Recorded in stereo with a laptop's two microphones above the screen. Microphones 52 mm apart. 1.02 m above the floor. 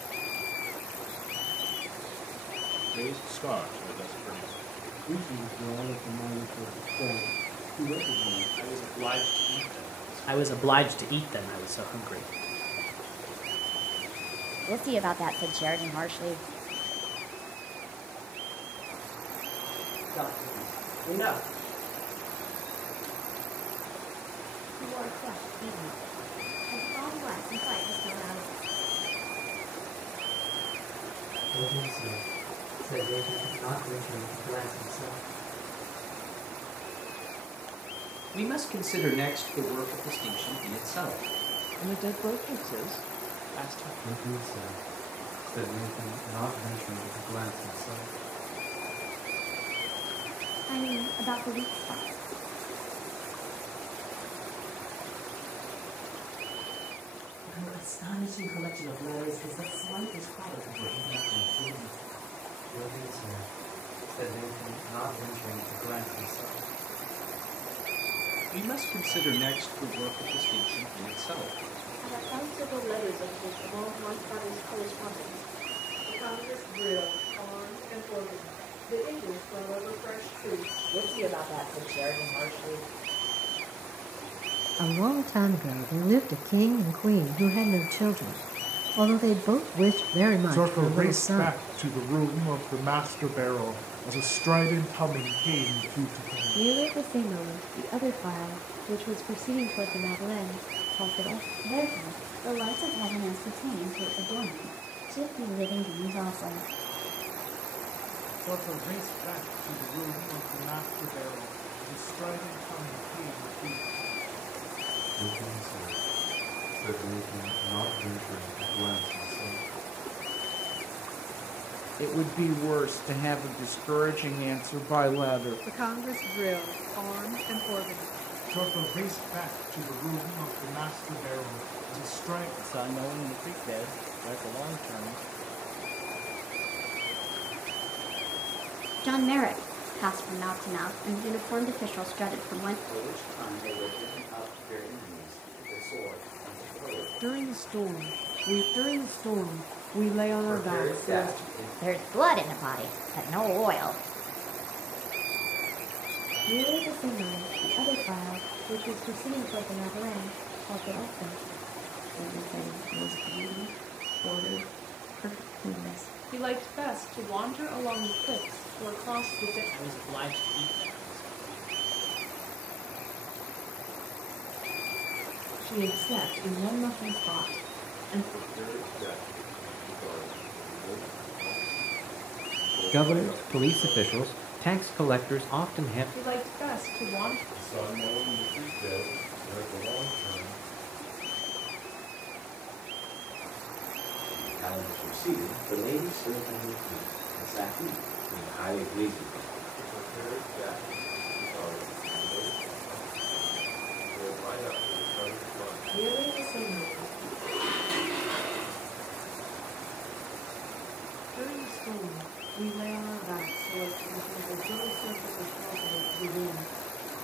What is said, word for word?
Raised scotch, but that's pretty. Usually, the order for mine for two records. I was obliged to eat them. I was obliged to eat them. I was so hungry. We'll see about that, said Sheridan harshly. Doctor, enough. The Lord flushed evenly. As all was, and fight was still around us. What do you say? Said Rachel, not venturing to glance himself. We must consider next the work of distinction in itself. And the dead brokers? Asked her. What do you say? Said Nathan, not venturing to glance himself. I mean, about the weak spots. Her astonishing collection of letters is the slightest product of what he left in freedom. What do you say? Said Nathan, not venturing to glance himself. We must consider next the work of distinction in itself. I have found several letters of his among my father's correspondence. The Congress drill, armed and ordered. The English, however, fresh truth. We'll see about that, said Sheridan harshly. A long time ago, there lived a king and queen who had no children, although they both wished very much for a little son. Back to the room of the master barrel as a strident humming came through to him. Nearly at the same moment, the other file, which was proceeding toward the Madeleine, halted us. Therefore, the lights of heaven as pertaining to its adornment should be living beings also. Zorko raced back to the room of the master barrel as a strident humming came through to him. Nathan said, said Nathan, not venturing to glance himself. It would be worse to have a discouraging answer by letter. The Congress drilled, armed, and organized. Zorko raced back to the room of the master barrel as a strike. I saw no one in the creek bed, like a long term. John Merrick passed from mouth to mouth, and the uniformed official strutted from one. For which time they were driven up to their enemies with their swords and their swords. During the storm, we during the storm, we lay on our backs. There's blood in the body, but no oil. Nearly at the same moment, the other file, which was proceeding toward the Madeleine, halted also. Everything was beauty, order, perfect cleanness. He liked best to wander along the cliffs or across the deck. I was obliged to eat them. She had slept in one muffin spot, and governors, police officials, tax collectors often have. He liked best to wander. Saw no one in the creek bed for the long term. Calendars were seated, the ladies stood on their feet, and Saki, being highly pleased with them, prepared that right up to the front. Nearly the same moment. During the storm, we lay on our backs so as to receive a total surface of possible within.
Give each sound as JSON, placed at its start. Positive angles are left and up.
{"t": 2.9, "sound": "a man speaking", "side_deg": 10, "distance_m": 1.3}
{"t": 5.1, "sound": "a man speaking", "side_deg": 70, "distance_m": 2.0}
{"t": 8.6, "sound": "a man speaking", "side_deg": 15, "distance_m": 1.6}
{"t": 10.3, "sound": "a man speaking", "side_deg": 55, "distance_m": 0.7}
{"t": 14.7, "sound": "a woman speaking", "side_deg": -20, "distance_m": 0.5}
{"t": 20.1, "sound": "a man speaking", "side_deg": 85, "distance_m": 2.5}
{"t": 24.8, "sound": "a woman speaking", "side_deg": -35, "distance_m": 0.9}
{"t": 31.5, "sound": "a man speaking", "side_deg": 80, "distance_m": 6.0}
{"t": 38.3, "sound": "a man speaking", "side_deg": -10, "distance_m": 1.2}
{"t": 41.8, "sound": "a woman speaking", "side_deg": 20, "distance_m": 0.7}
{"t": 44.0, "sound": "a man speaking", "side_deg": -50, "distance_m": 2.5}
{"t": 50.7, "sound": "a woman speaking", "side_deg": 45, "distance_m": 0.5}
{"t": 57.5, "sound": "a woman speaking", "side_deg": 45, "distance_m": 6.0}
{"t": 62.7, "sound": "a man speaking", "side_deg": 65, "distance_m": 5.0}
{"t": 68.5, "sound": "a man speaking", "side_deg": -10, "distance_m": 1.5}
{"t": 72.0, "sound": "a woman speaking", "side_deg": -30, "distance_m": 2.5}
{"t": 76.1, "sound": "a woman speaking", "side_deg": 70, "distance_m": 5.0}
{"t": 80.9, "sound": "a woman speaking", "side_deg": -75, "distance_m": 2.5}
{"t": 84.8, "sound": "a woman speaking", "side_deg": -65, "distance_m": 0.6}
{"t": 90.5, "sound": "a man speaking", "side_deg": -50, "distance_m": 0.8}
{"t": 96.5, "sound": "a woman speaking", "side_deg": -25, "distance_m": 0.8}
{"t": 101.6, "sound": "a woman speaking", "side_deg": -80, "distance_m": 2.5}
{"t": 108.4, "sound": "a man speaking", "side_deg": 45, "distance_m": 1.6}
{"t": 115.2, "sound": "a man speaking", "side_deg": 35, "distance_m": 4.5}
{"t": 122.0, "sound": "a woman speaking", "side_deg": 50, "distance_m": 0.6}
{"t": 125.7, "sound": "a woman speaking", "side_deg": -5, "distance_m": 0.6}
{"t": 128.5, "sound": "a man speaking", "side_deg": -10, "distance_m": 2.5}
{"t": 132.6, "sound": "a man speaking", "side_deg": -55, "distance_m": 0.6}
{"t": 139.0, "sound": "a woman speaking", "side_deg": 10, "distance_m": 0.8}
{"t": 142.9, "sound": "a man speaking", "side_deg": 40, "distance_m": 6.0}
{"t": 147.2, "sound": "a woman speaking", "side_deg": -15, "distance_m": 0.7}
{"t": 148.7, "sound": "a woman speaking", "side_deg": 30, "distance_m": 0.7}
{"t": 150.5, "sound": "a man speaking", "side_deg": 70, "distance_m": 5.5}
{"t": 151.8, "sound": "a woman speaking", "side_deg": 15, "distance_m": 0.7}
{"t": 156.5, "sound": "a woman speaking", "side_deg": -35, "distance_m": 0.9}
{"t": 162.2, "sound": "a woman speaking", "side_deg": 70, "distance_m": 1.0}
{"t": 166.3, "sound": "a woman speaking", "side_deg": -10, "distance_m": 1.3}
{"t": 169.7, "sound": "a man speaking", "side_deg": 15, "distance_m": 1.4}
{"t": 175.6, "sound": "a woman speaking", "side_deg": 20, "distance_m": 1.7}
{"t": 178.3, "sound": "a man speaking", "side_deg": 60, "distance_m": 1.9}
{"t": 182.9, "sound": "a man speaking", "side_deg": 30, "distance_m": 0.7}
{"t": 186.2, "sound": "a woman speaking", "side_deg": 65, "distance_m": 1.5}
{"t": 187.5, "sound": "a man speaking", "side_deg": 70, "distance_m": 4.5}
{"t": 194.3, "sound": "a man speaking", "side_deg": 40, "distance_m": 6.5}
{"t": 199.9, "sound": "a man speaking", "side_deg": 45, "distance_m": 4.5}
{"t": 205.9, "sound": "a woman speaking", "side_deg": 65, "distance_m": 3.0}
{"t": 207.4, "sound": "dishes clattering", "side_deg": 0, "distance_m": 3.0}
{"t": 211.3, "sound": "a woman speaking", "side_deg": -15, "distance_m": 1.6}